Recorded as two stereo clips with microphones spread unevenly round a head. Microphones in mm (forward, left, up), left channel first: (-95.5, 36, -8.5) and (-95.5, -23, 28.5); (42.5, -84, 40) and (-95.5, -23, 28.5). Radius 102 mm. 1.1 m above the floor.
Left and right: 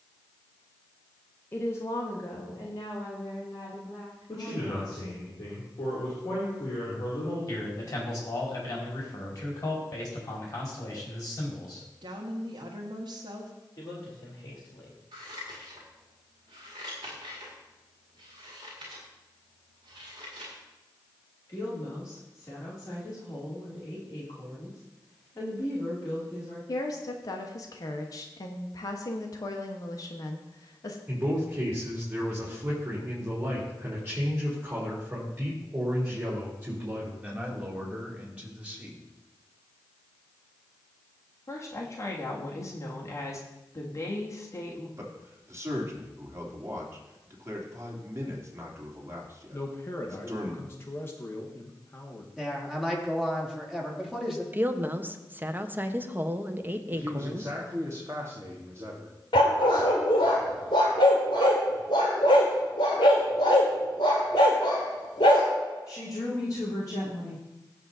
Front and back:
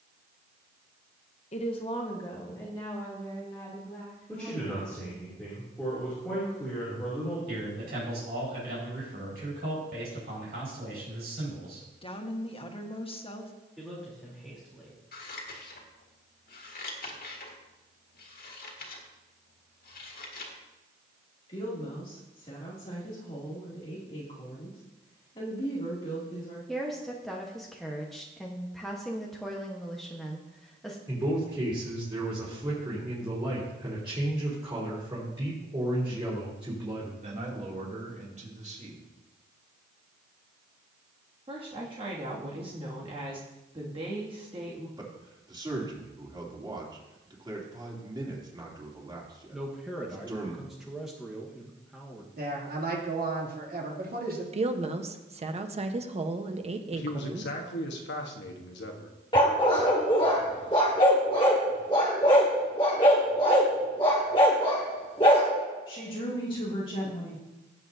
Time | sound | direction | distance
1.5 | a woman speaking | 30° left | 0.6 m
4.3 | a man speaking | 60° left | 3 m
7.5 | a man speaking | 110° left | 5 m
12.0 | a woman speaking | 80° right | 1.5 m
13.8 | a man speaking | 65° left | 3.5 m
15.1 | scissors | 45° right | 1.9 m
21.5 | a woman speaking | 40° left | 2.5 m
26.7 | a woman speaking | 65° left | 1.1 m
31.1 | a man speaking | 145° right | 3.5 m
37.2 | a man speaking | 165° right | 3 m
41.5 | a woman speaking | 95° left | 2 m
45.0 | a man speaking | 145° right | 3 m
49.5 | a man speaking | 70° left | 1.2 m
52.4 | a man speaking | 175° left | 2.5 m
54.5 | a woman speaking | 160° right | 1.2 m
56.9 | a man speaking | 15° right | 1.3 m
59.3 | a dog barking | 45° left | 1.5 m
65.9 | a woman speaking | 40° left | 2.5 m